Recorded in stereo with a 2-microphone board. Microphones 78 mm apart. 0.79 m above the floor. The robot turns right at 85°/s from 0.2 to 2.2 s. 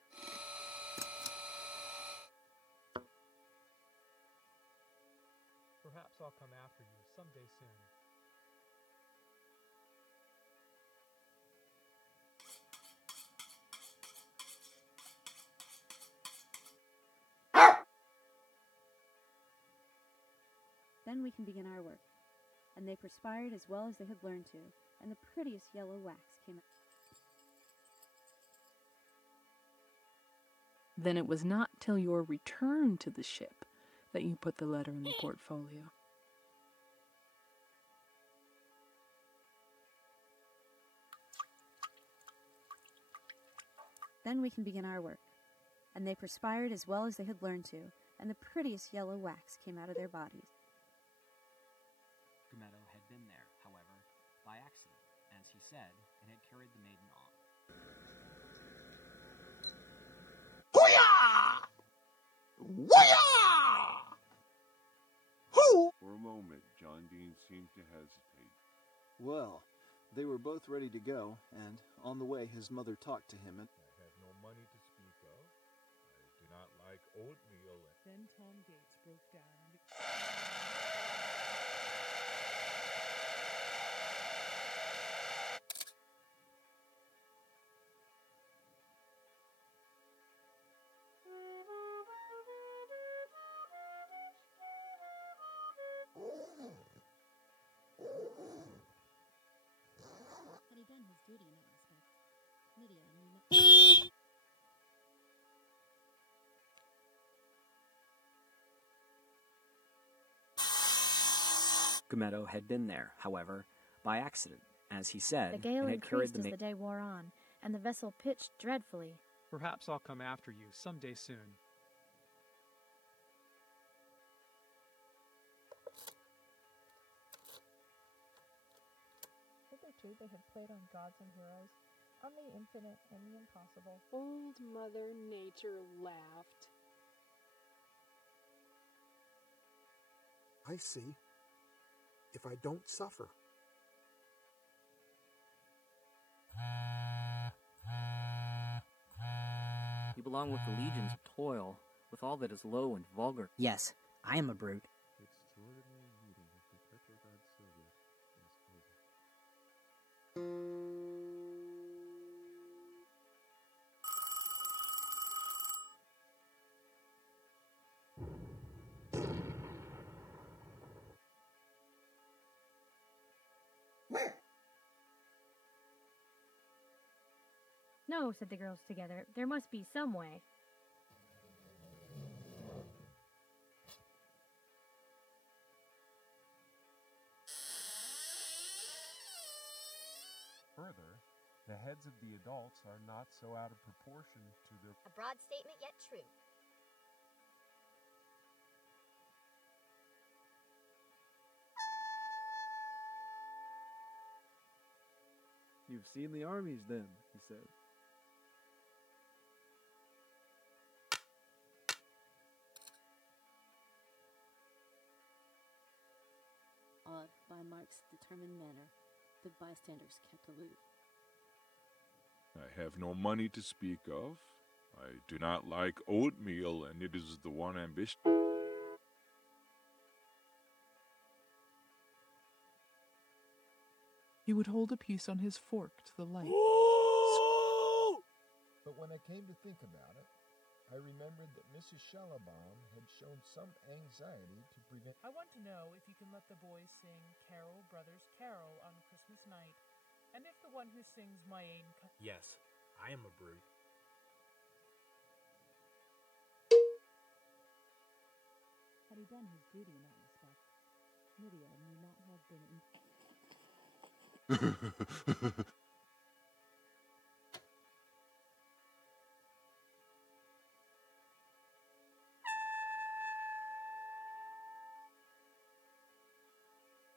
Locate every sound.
1.0 s a camera shutter: 30° right (ahead or behind); by 1.4 s 65° right (ahead or behind)
3.0 s a thud: 80° right
5.8 s a man speaking: 5° left (ahead or behind)
12.4 s cutlery clinking: 5° left (ahead or behind)
17.5 s a dog barking: 5° right (ahead or behind)
21.1 s a woman speaking: 30° left (ahead or behind)
26.7 s keys jangling: 90° right
31.0 s a woman speaking: centre (ahead or behind)
35.0 s laughter: 75° right (ahead or behind)
41.1 s a running tap: 90° right
44.2 s a woman speaking: 40° right (ahead or behind)
50.0 s a cowbell: 35° left (ahead or behind)
52.5 s a man speaking: 15° left (ahead or behind)
57.7 s a camera shutter: 30° left (ahead or behind)
60.7 s a shout: 45° left (ahead or behind)
66.0 s a man speaking: 25° right (ahead or behind)
69.2 s a man speaking: 65° left (ahead or behind)
73.8 s a man speaking: 20° left (ahead or behind)
78.0 s a woman speaking: 30° left (ahead or behind)
79.9 s a scream: 5° left (ahead or behind)
85.7 s a camera shutter: 65° left (ahead or behind)
91.2 s a flute: 70° right (ahead or behind)
96.2 s a zipper: 50° right (ahead or behind)
100.7 s a woman speaking: 85° left
103.5 s a car horn: 65° left (ahead or behind)
106.8 s a finger snap: 60° right (ahead or behind)
110.6 s sawing: 55° left (ahead or behind)
112.1 s a man speaking: 30° right (ahead or behind)
115.5 s a woman speaking: 25° right (ahead or behind)
119.5 s a man speaking: 5° left (ahead or behind)
125.7 s keys jangling: 75° right (ahead or behind)
129.7 s a woman speaking: 70° right (ahead or behind)
134.1 s a woman speaking: 75° left (ahead or behind)
140.7 s a man speaking: 35° left (ahead or behind)
146.5 s a phone buzzing: 25° left (ahead or behind)
150.2 s a man speaking: 20° left (ahead or behind)
153.6 s a man speaking: 40° right (ahead or behind)
155.2 s a man speaking: 50° left (ahead or behind)
160.4 s a guitar: 5° left (ahead or behind)
164.0 s a phone ringing: 40° right (ahead or behind)
168.2 s a gunshot: 40° right (ahead or behind)
174.1 s a dog barking: 45° right (ahead or behind)
178.1 s a woman speaking: 20° left (ahead or behind)
181.1 s tape being pulled: 15° left (ahead or behind)
187.5 s a squeak: centre (ahead or behind)
190.8 s a man speaking: 50° left (ahead or behind)
195.1 s a woman speaking: 15° right (ahead or behind)
201.8 s a trumpet: 30° left (ahead or behind)
205.9 s a man speaking: 25° right (ahead or behind)
211.1 s a clap: 5° right (ahead or behind)
212.8 s a camera shutter: 65° right (ahead or behind)
217.1 s a woman speaking: 65° right (ahead or behind)
222.6 s a man speaking: centre (ahead or behind)
228.2 s a piano: 65° right (ahead or behind)
234.5 s a woman speaking: 5° left (ahead or behind)
236.4 s a scream: 70° left (ahead or behind)
238.8 s a man speaking: 80° right
245.2 s a woman speaking: 30° right (ahead or behind)
252.2 s a man speaking: 25° right (ahead or behind)
256.7 s a cowbell: centre (ahead or behind)
259.1 s a woman speaking: 35° right (ahead or behind)
262.9 s a zipper: 80° right
264.5 s laughter: 5° right (ahead or behind)
267.5 s a microwave: 50° left (ahead or behind)
272.4 s a trumpet: 25° right (ahead or behind)